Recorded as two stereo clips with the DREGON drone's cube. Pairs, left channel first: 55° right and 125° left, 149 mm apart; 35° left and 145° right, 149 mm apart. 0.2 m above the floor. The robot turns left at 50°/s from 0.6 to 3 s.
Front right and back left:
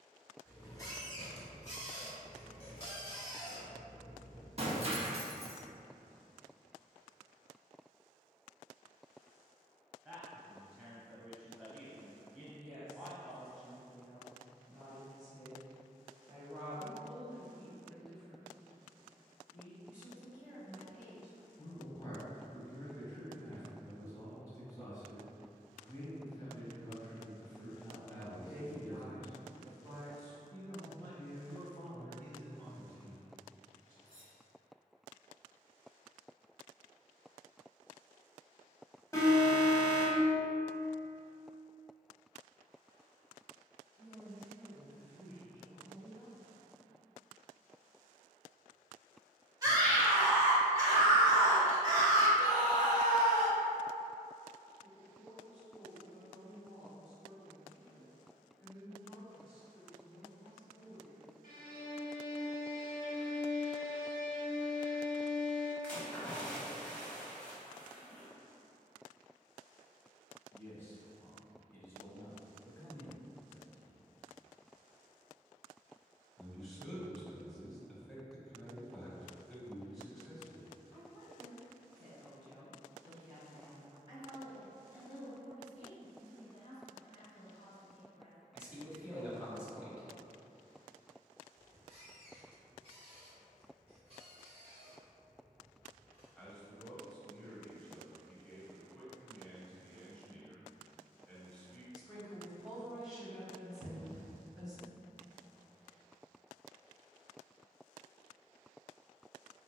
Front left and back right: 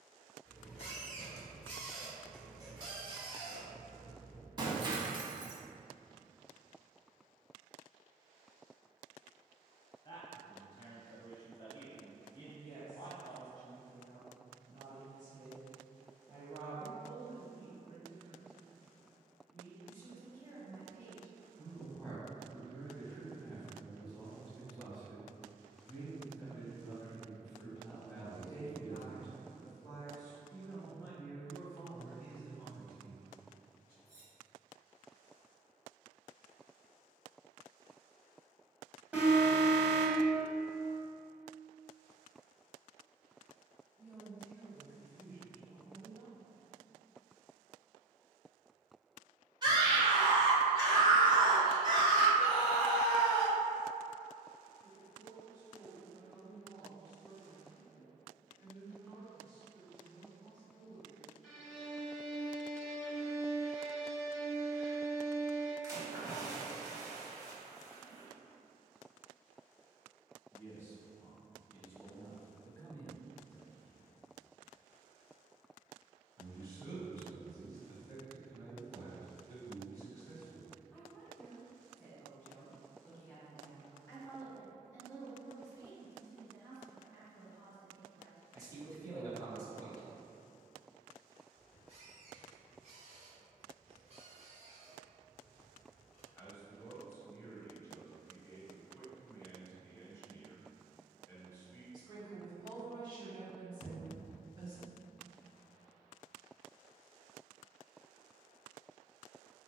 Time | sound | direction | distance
0.5 | a squeak | 15° left | 1.0 m
4.6 | breaking glass | 160° left | 0.6 m
10.1 | a man speaking | 50° left | 1.1 m
12.6 | a woman speaking | 165° left | 1.6 m
17.0 | a woman speaking | 135° right | 1.3 m
19.9 | a woman speaking | 170° right | 1.2 m
21.6 | a man speaking | 60° right | 1.7 m
28.4 | a woman speaking | 75° left | 1.7 m
30.5 | a man speaking | 20° right | 1.1 m
34.0 | cutlery clinking | 110° left | 1.3 m
39.1 | an alarm | 80° right | 1.1 m
44.0 | a woman speaking | 70° right | 1.4 m
49.6 | a scream | 175° left | 1.6 m
52.4 | a scream | 50° right | 1.5 m
54.8 | a woman speaking | 100° right | 1.8 m
61.4 | a violin | 55° right | 1.0 m
65.8 | a splash | 125° right | 1.0 m
70.5 | a man speaking | 10° right | 1.0 m
76.4 | a man speaking | 145° right | 1.1 m
80.9 | a woman speaking | 105° left | 1.4 m
84.1 | a woman speaking | 90° left | 1.5 m
85.4 | a woman speaking | 80° right | 1.5 m
88.5 | a man speaking | 160° right | 1.3 m
91.5 | a squeak | 175° left | 1.7 m
96.3 | a man speaking | 15° left | 1.0 m
101.9 | a woman speaking | 150° right | 1.4 m
103.8 | an explosion | 145° left | 0.9 m